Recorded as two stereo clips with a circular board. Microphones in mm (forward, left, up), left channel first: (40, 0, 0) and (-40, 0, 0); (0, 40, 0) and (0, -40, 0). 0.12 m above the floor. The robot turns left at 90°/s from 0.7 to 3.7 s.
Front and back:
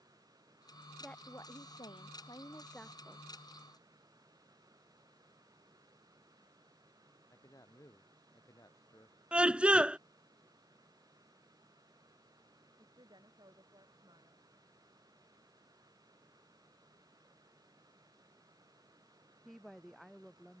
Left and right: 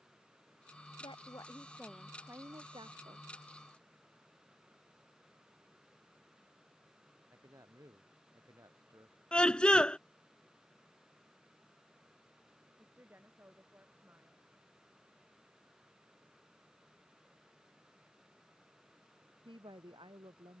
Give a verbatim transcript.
That's what he's saying, plain as gospel. I could not move. I could not stir. Mister Dennis Oglethorpe smiled. See by the Isle of London.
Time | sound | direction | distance
1.0 | a woman speaking | 85° left | ?
7.3 | a man speaking | 45° right | ?
9.3 | a scream | 140° left | ?
12.8 | a woman speaking | 155° right | ?
19.4 | a woman speaking | 90° right | ?